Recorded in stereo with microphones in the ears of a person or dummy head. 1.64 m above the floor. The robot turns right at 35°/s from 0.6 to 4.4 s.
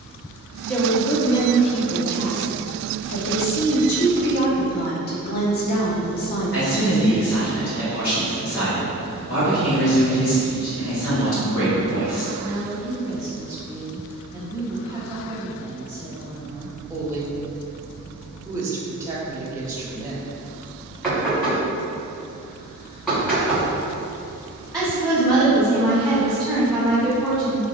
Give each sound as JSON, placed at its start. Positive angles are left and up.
{"t": 0.7, "sound": "a woman speaking", "azimuth_deg": 5, "distance_m": 0.6}
{"t": 6.5, "sound": "a man speaking", "side_deg": 80, "distance_m": 1.2}
{"t": 12.4, "sound": "a woman speaking", "side_deg": -20, "distance_m": 0.7}
{"t": 16.9, "sound": "a woman speaking", "side_deg": -10, "distance_m": 0.6}
{"t": 21.0, "sound": "knocking", "side_deg": 5, "distance_m": 1.2}
{"t": 24.7, "sound": "a woman speaking", "side_deg": 0, "distance_m": 1.0}